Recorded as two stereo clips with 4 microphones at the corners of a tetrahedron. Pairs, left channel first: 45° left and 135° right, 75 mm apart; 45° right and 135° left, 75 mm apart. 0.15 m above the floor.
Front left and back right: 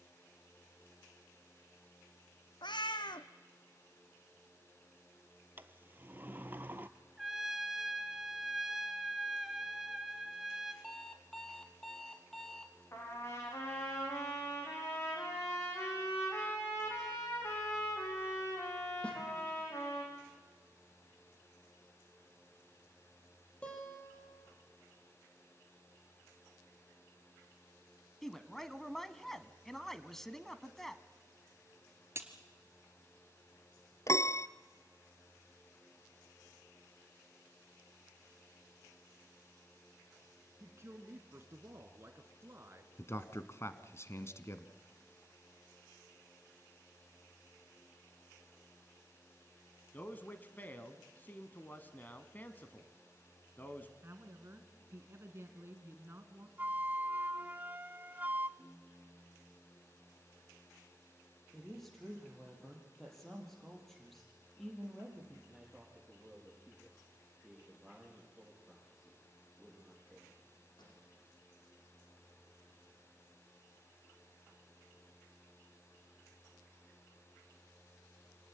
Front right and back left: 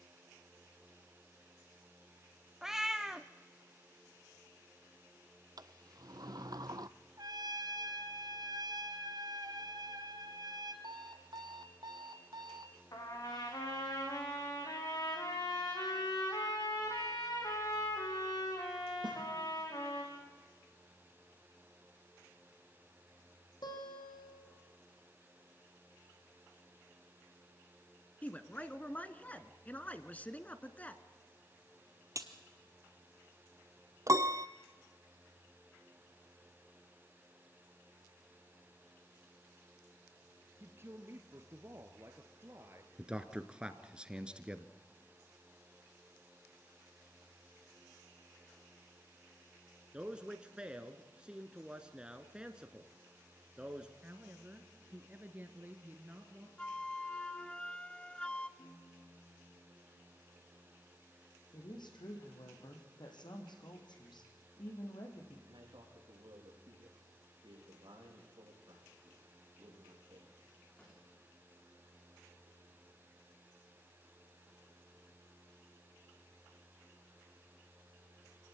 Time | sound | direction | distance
2.6 | a cat meowing | 50° left | 1.1 m
5.6 | a sliding door | 160° left | 0.8 m
7.2 | a trumpet | 140° left | 1.6 m
10.8 | an alarm clock | 130° left | 1.9 m
12.9 | a trumpet | 10° right | 6 m
19.0 | a snare drum | 120° left | 7.5 m
23.6 | a guitar | 30° right | 5 m
28.2 | a man speaking | 30° right | 1.1 m
32.1 | a crack | 175° left | 1.7 m
34.1 | a piano | 90° left | 0.6 m
40.6 | a man speaking | straight behind | 1.7 m
43.0 | a man speaking | 65° left | 1.4 m
49.9 | a man speaking | 75° left | 1.2 m
54.0 | a woman speaking | 170° right | 2 m
56.6 | a flute | 105° right | 0.7 m
58.6 | a piano | 55° right | 9.5 m
61.5 | a woman speaking | 40° right | 4.5 m
65.5 | a man speaking | 145° left | 6 m
70.8 | a pop | 30° left | 8 m